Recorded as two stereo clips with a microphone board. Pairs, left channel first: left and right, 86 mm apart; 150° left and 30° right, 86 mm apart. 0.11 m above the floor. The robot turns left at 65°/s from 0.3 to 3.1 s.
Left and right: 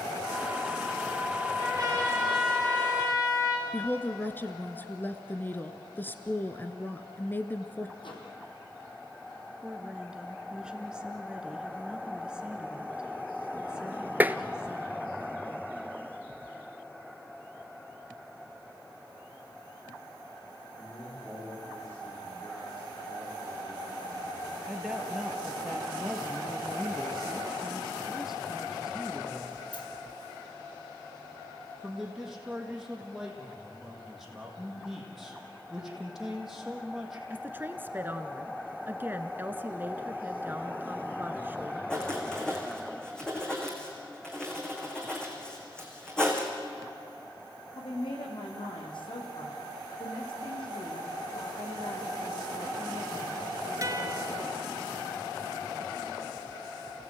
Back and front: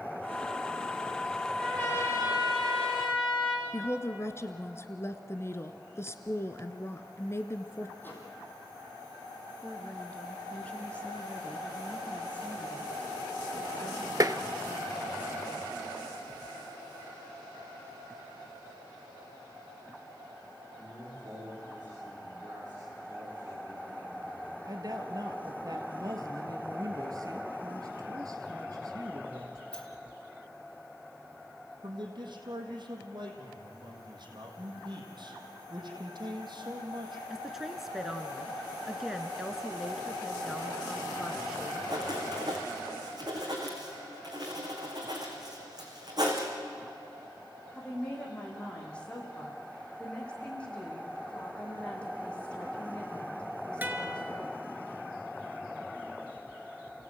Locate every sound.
1.6 s a trumpet: 130° right, 8.5 m; by 3.6 s 130° left, 8.5 m
3.7 s a woman speaking: 135° left, 1.3 m
8.0 s a microwave: 85° left, 4 m
9.6 s a woman speaking: 160° right, 1.8 m
14.2 s tapping: 30° right, 0.7 m
20.8 s a man speaking: 15° left, 8.5 m
24.7 s a woman speaking: 5° right, 2 m
29.7 s a sliding door: 70° left, 1.6 m
31.8 s a man speaking: 5° right, 4 m
37.3 s a woman speaking: 110° right, 1.4 m
41.9 s writing: 10° left, 4.5 m
47.8 s a woman speaking: 75° left, 5.5 m
53.8 s a guitar: 85° right, 1.4 m